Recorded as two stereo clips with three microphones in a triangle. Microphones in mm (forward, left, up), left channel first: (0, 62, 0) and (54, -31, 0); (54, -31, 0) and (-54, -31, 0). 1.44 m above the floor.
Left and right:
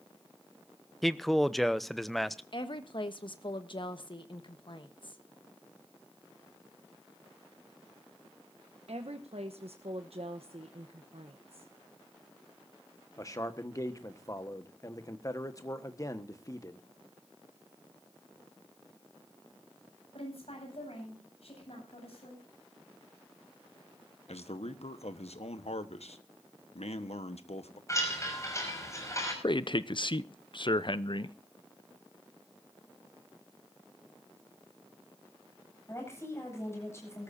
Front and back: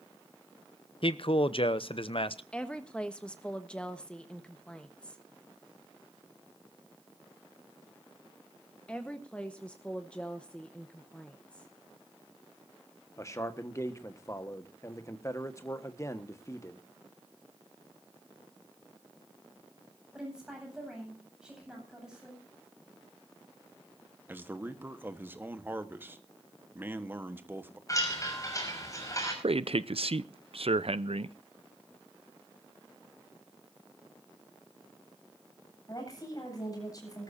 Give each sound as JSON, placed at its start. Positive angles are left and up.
{"t": 1.0, "sound": "a man speaking", "azimuth_deg": 30, "distance_m": 0.8}
{"t": 2.5, "sound": "a woman speaking", "azimuth_deg": 80, "distance_m": 1.3}
{"t": 8.9, "sound": "a woman speaking", "azimuth_deg": -80, "distance_m": 1.0}
{"t": 13.2, "sound": "a man speaking", "azimuth_deg": 60, "distance_m": 1.5}
{"t": 20.1, "sound": "a woman speaking", "azimuth_deg": 95, "distance_m": 9.0}
{"t": 24.3, "sound": "a man speaking", "azimuth_deg": 110, "distance_m": 1.3}
{"t": 27.9, "sound": "a chime", "azimuth_deg": 60, "distance_m": 6.0}
{"t": 29.4, "sound": "a man speaking", "azimuth_deg": 160, "distance_m": 0.7}
{"t": 35.9, "sound": "a woman speaking", "azimuth_deg": 55, "distance_m": 8.5}